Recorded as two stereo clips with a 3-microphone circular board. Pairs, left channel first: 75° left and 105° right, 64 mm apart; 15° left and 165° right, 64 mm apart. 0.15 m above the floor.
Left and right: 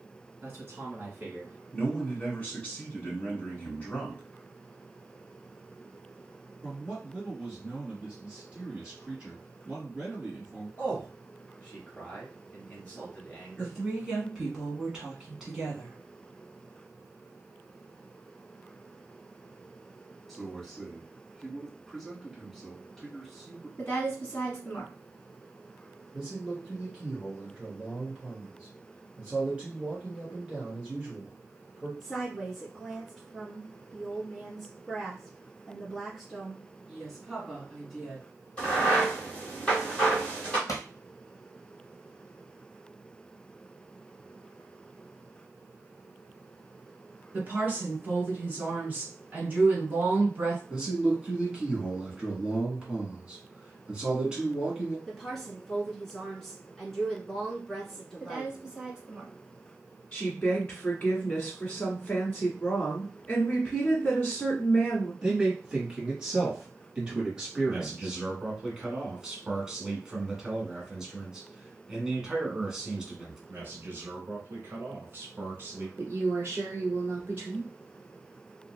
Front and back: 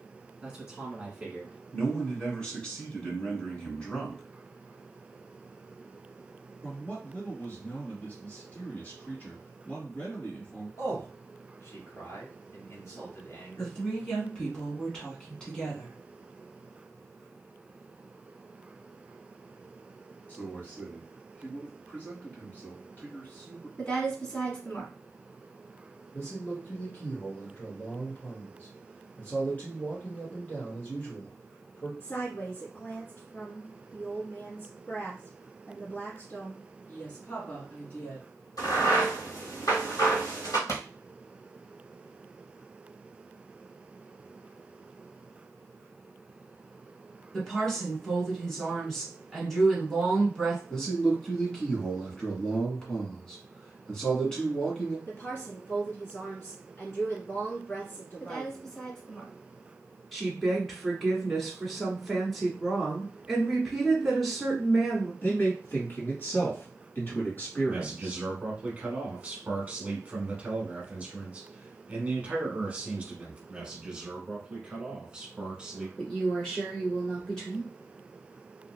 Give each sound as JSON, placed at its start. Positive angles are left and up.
{"t": 0.4, "sound": "a man speaking", "azimuth_deg": -110, "distance_m": 1.5}
{"t": 1.7, "sound": "a man speaking", "azimuth_deg": 55, "distance_m": 1.5}
{"t": 6.6, "sound": "a man speaking", "azimuth_deg": -30, "distance_m": 2.0}
{"t": 10.8, "sound": "a man speaking", "azimuth_deg": 15, "distance_m": 2.0}
{"t": 13.6, "sound": "a woman speaking", "azimuth_deg": -40, "distance_m": 1.1}
{"t": 20.3, "sound": "a man speaking", "azimuth_deg": -10, "distance_m": 1.8}
{"t": 23.8, "sound": "a woman speaking", "azimuth_deg": 55, "distance_m": 1.1}
{"t": 26.1, "sound": "a man speaking", "azimuth_deg": -40, "distance_m": 1.6}
{"t": 32.0, "sound": "a woman speaking", "azimuth_deg": -15, "distance_m": 1.9}
{"t": 36.9, "sound": "a woman speaking", "azimuth_deg": -20, "distance_m": 1.9}
{"t": 38.6, "sound": "a crack", "azimuth_deg": 5, "distance_m": 1.6}
{"t": 40.7, "sound": "a pop", "azimuth_deg": 45, "distance_m": 1.3}
{"t": 47.3, "sound": "a woman speaking", "azimuth_deg": -65, "distance_m": 1.8}
{"t": 50.7, "sound": "a man speaking", "azimuth_deg": -50, "distance_m": 1.4}
{"t": 55.1, "sound": "a woman speaking", "azimuth_deg": -10, "distance_m": 1.8}
{"t": 58.2, "sound": "a woman speaking", "azimuth_deg": -50, "distance_m": 1.1}
{"t": 60.1, "sound": "a woman speaking", "azimuth_deg": 100, "distance_m": 1.1}
{"t": 65.2, "sound": "a man speaking", "azimuth_deg": -30, "distance_m": 1.9}
{"t": 67.7, "sound": "a man speaking", "azimuth_deg": -170, "distance_m": 1.1}
{"t": 73.5, "sound": "a man speaking", "azimuth_deg": -100, "distance_m": 1.2}
{"t": 76.0, "sound": "a woman speaking", "azimuth_deg": -65, "distance_m": 1.4}